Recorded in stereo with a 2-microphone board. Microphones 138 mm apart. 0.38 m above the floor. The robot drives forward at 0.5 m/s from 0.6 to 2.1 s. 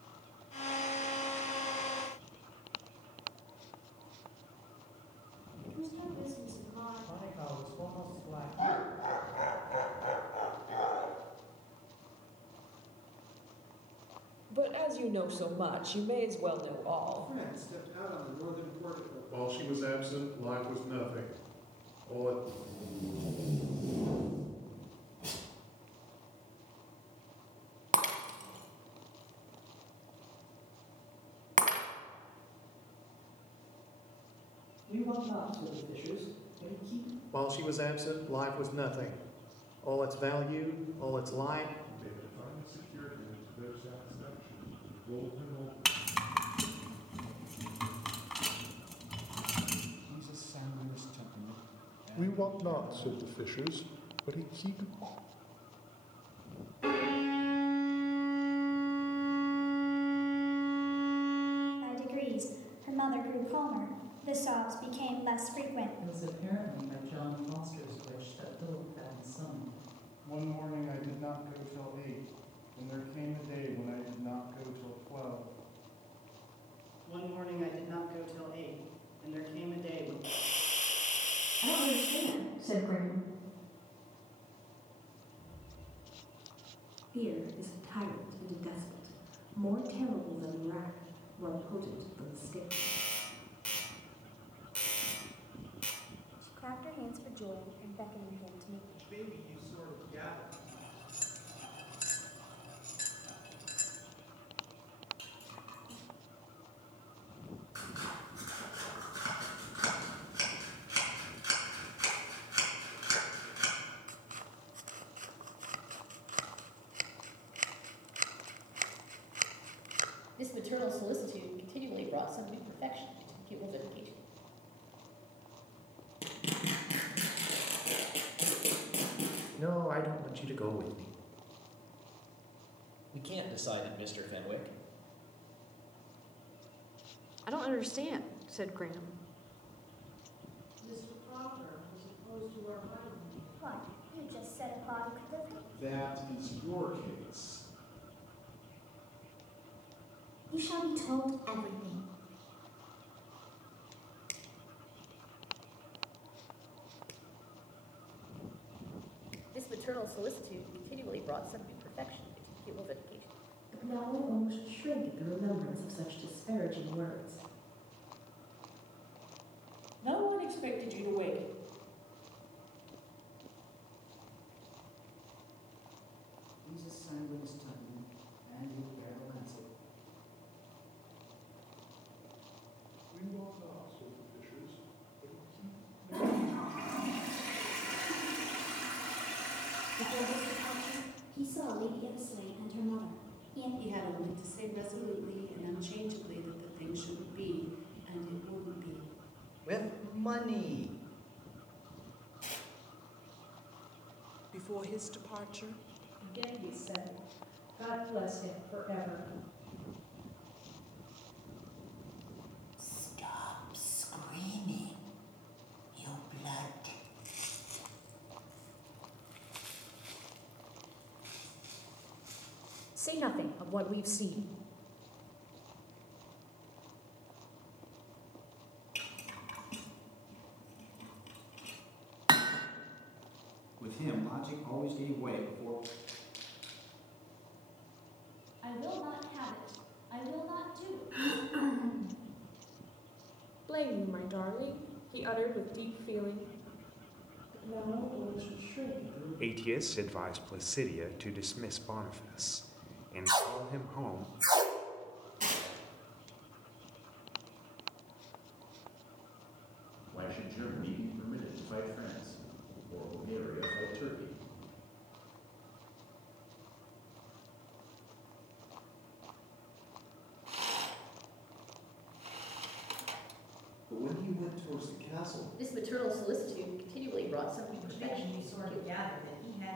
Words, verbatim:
But as you know so much, you may as well know all. Fred stepped out on the northern portico. While she was absent, life was nothing. All it... We want not to the fishers, but keep... While she was absent, life was nothing. All its value, all its light... We want not, said the fishers, but he keep... I By degrees, her mother grew calmer. The sobs became less frequent. It was apparently by John Foster's wish that Philip had sung. One morning I did not go till eight, and there came a day when I did not go till twelve. One morning I did not go till eight, and there came a day when... I don't understand, said Grim. Fear is a tyrant and a despot, more terrible than wrath, more potent than stick. She clapped her hands for joy and beckoning him to meet me. Baby, you sort of gathered. This maternal solicitude continually brought some new perfection to the pupil's education. No, I don't want you to go with me. We can't, decided Mister Fenwick. I don't understand, said Graham. Mister Proctor was opposed to our honeymoon. What? You just said a Claude could live here? That is your case. You shall be told everything. This maternal solicitude continually brought some new perfection into the pupil's education. But now I almost shrink at the remembrance of such disparaging words. No one expected you to wake. These assignments time, and you bear the landscape. We walk off, said the fishers, but before Mister Hodges, he saw Lady Eversley and her mother. And he had only to say resolutely and unchangeably that the thing shouldn't be, and it wouldn't be. With money. Before his departure, again he said, God bless him forever. Stop screaming, you blood. Say nothing of what we've seen. With him, logic always gave way before... I will not have it. I will not do it. Blame you, my darling, he uttered with deep feeling. Aetius advised Placidia to dismiss Boniface and call him home. Why should Germany be permitted to fight France, or Bulgaria fight Turkey? But when he went towards the castle, this maternal solicitude continually brought some perfection. He sort of gathered that he had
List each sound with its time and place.
5.6 s a woman speaking: 50° right (ahead or behind), 4 m
7.1 s a man speaking: 25° left (ahead or behind), 1.9 m
8.6 s laughter: 55° left (ahead or behind), 1.8 m
14.5 s a woman speaking: 50° right (ahead or behind), 1.2 m
17.1 s a man speaking: 35° right (ahead or behind), 5 m
19.3 s a man speaking: 15° right (ahead or behind), 5 m
22.5 s tape being pulled: 10° left (ahead or behind), 5.5 m
27.9 s breaking glass: 70° right (ahead or behind), 2 m
34.9 s a man speaking: 45° right (ahead or behind), 4 m
37.3 s a man speaking: 20° left (ahead or behind), 1.6 m
41.9 s a man speaking: 10° right (ahead or behind), 4 m
45.9 s a rattle: centre (ahead or behind), 1.6 m
50.1 s a man speaking: 65° right (ahead or behind), 2.0 m
52.2 s a man speaking: 30° left (ahead or behind), 1.1 m
55.0 s a pop: 10° right (ahead or behind), 3.5 m
56.8 s a violin: 5° left (ahead or behind), 6 m
61.8 s a woman speaking: 60° right (ahead or behind), 2 m
66.0 s a woman speaking: 15° right (ahead or behind), 7.5 m
70.2 s a man speaking: 25° left (ahead or behind), 1.8 m
77.1 s a man speaking: 5° left (ahead or behind), 6 m
80.2 s a hiss: 60° left (ahead or behind), 0.5 m
81.6 s a woman speaking: 30° left (ahead or behind), 2.5 m
85.4 s footsteps: 10° left (ahead or behind), 3.5 m
87.1 s a woman speaking: 15° right (ahead or behind), 3.5 m
92.7 s a doorbell: 10° left (ahead or behind), 2 m
96.4 s a woman speaking: 20° left (ahead or behind), 1.7 m
98.9 s a man speaking: centre (ahead or behind), 7 m
100.5 s cutlery clinking: 70° left (ahead or behind), 1.5 m
105.2 s a rattle: 40° right (ahead or behind), 4.5 m
107.8 s scissors: 25° right (ahead or behind), 5.5 m
114.1 s scissors: 70° right (ahead or behind), 0.5 m
120.4 s a woman speaking: 60° right (ahead or behind), 2.5 m
126.2 s tearing paper: 45° left (ahead or behind), 2.5 m
129.6 s a man speaking: centre (ahead or behind), 1.4 m
133.1 s a man speaking: 45° right (ahead or behind), 1.9 m
137.5 s a woman speaking: 5° right (ahead or behind), 0.8 m
140.8 s a woman speaking: 35° right (ahead or behind), 6.5 m
143.6 s a woman speaking: 15° right (ahead or behind), 2.5 m
145.6 s a man speaking: 15° left (ahead or behind), 7 m
150.5 s a woman speaking: 15° right (ahead or behind), 1.7 m
154.3 s a finger snap: 15° left (ahead or behind), 0.9 m
159.5 s a woman speaking: 15° left (ahead or behind), 1.2 m
163.7 s a woman speaking: 15° right (ahead or behind), 6 m
170.0 s a man speaking: 55° right (ahead or behind), 2.5 m
176.7 s a man speaking: 30° left (ahead or behind), 4.5 m
183.1 s a man speaking: 5° right (ahead or behind), 5.5 m
186.1 s a toilet flushing: 10° left (ahead or behind), 7 m
190.0 s a woman speaking: 25° right (ahead or behind), 6.5 m
193.8 s a woman speaking: 65° right (ahead or behind), 2.5 m
199.7 s a man speaking: 5° right (ahead or behind), 2 m
202.4 s tearing paper: 65° left (ahead or behind), 1.4 m
204.5 s a woman speaking: centre (ahead or behind), 1.0 m
206.2 s a woman speaking: 20° right (ahead or behind), 6.5 m
212.8 s whispering: 35° left (ahead or behind), 2.5 m
217.0 s footsteps: 65° left (ahead or behind), 1.2 m; by 222.9 s 25° right (ahead or behind), 3.5 m
223.0 s a woman speaking: 20° left (ahead or behind), 1.3 m
228.9 s a rattle: 55° left (ahead or behind), 2 m
232.3 s hammering: 30° right (ahead or behind), 0.9 m
233.8 s a man speaking: 15° left (ahead or behind), 4.5 m
235.8 s a pop: 15° left (ahead or behind), 5 m
238.6 s a woman speaking: 30° right (ahead or behind), 3 m
241.1 s throat clearing: 10° right (ahead or behind), 2.5 m
243.7 s a woman speaking: 30° left (ahead or behind), 1.3 m
247.5 s a woman speaking: 30° right (ahead or behind), 7.5 m
249.4 s a man speaking: centre (ahead or behind), 0.9 m
253.3 s tape being pulled: 30° right (ahead or behind), 0.9 m
255.4 s tearing paper: 65° right (ahead or behind), 2.5 m
260.1 s a man speaking: 30° left (ahead or behind), 4 m
263.6 s a piano: 25° right (ahead or behind), 2.5 m
270.5 s a rattle: 50° right (ahead or behind), 1.0 m
273.9 s a man speaking: 10° right (ahead or behind), 7 m
275.6 s a woman speaking: 5° left (ahead or behind), 4.5 m
277.8 s a man speaking: 15° left (ahead or behind), 7.5 m